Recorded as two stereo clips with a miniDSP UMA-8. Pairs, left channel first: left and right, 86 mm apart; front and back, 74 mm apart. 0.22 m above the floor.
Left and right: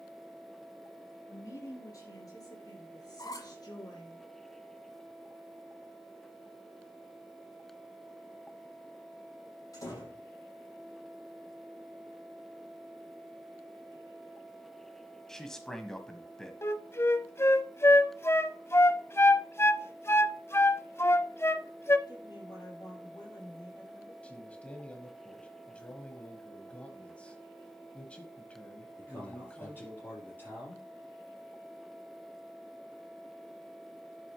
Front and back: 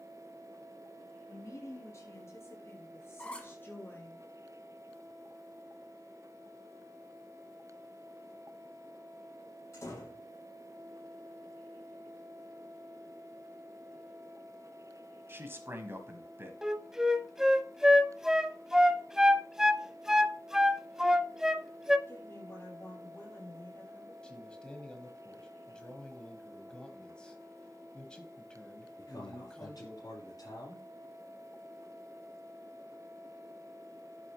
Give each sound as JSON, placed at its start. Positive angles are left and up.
{"t": 1.3, "sound": "a woman speaking", "azimuth_deg": 40, "distance_m": 5.0}
{"t": 3.2, "sound": "a squeak", "azimuth_deg": 70, "distance_m": 1.3}
{"t": 9.7, "sound": "a door slam", "azimuth_deg": 45, "distance_m": 6.5}
{"t": 15.3, "sound": "a man speaking", "azimuth_deg": 170, "distance_m": 1.4}
{"t": 16.6, "sound": "a flute", "azimuth_deg": 105, "distance_m": 0.6}
{"t": 22.1, "sound": "a woman speaking", "azimuth_deg": 55, "distance_m": 6.5}
{"t": 24.2, "sound": "a man speaking", "azimuth_deg": 50, "distance_m": 1.5}
{"t": 29.0, "sound": "a man speaking", "azimuth_deg": 25, "distance_m": 5.5}